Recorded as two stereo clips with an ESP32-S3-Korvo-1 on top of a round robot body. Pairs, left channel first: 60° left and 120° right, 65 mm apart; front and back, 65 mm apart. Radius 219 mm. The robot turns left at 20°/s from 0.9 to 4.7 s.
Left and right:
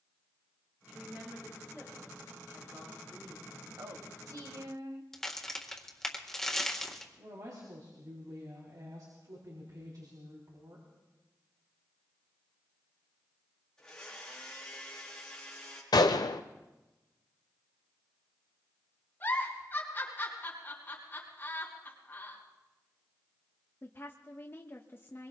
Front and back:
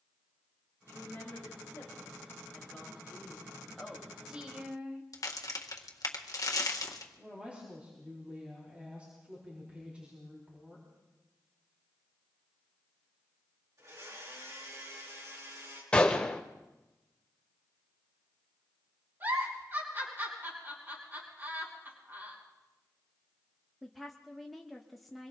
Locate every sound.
0.9 s a woman speaking: 45° right, 5.5 m; by 3.7 s 100° right, 5.5 m
3.8 s a woman speaking: 90° right, 3.5 m; by 5.0 s 110° right, 3.5 m
5.1 s a crack: 25° right, 1.8 m
7.2 s a woman speaking: 110° right, 4 m
13.8 s a blender: 145° left, 4.5 m
15.9 s a gunshot: 75° left, 0.5 m
19.2 s a giggle: 120° left, 5 m
23.8 s a woman speaking: 90° left, 1.5 m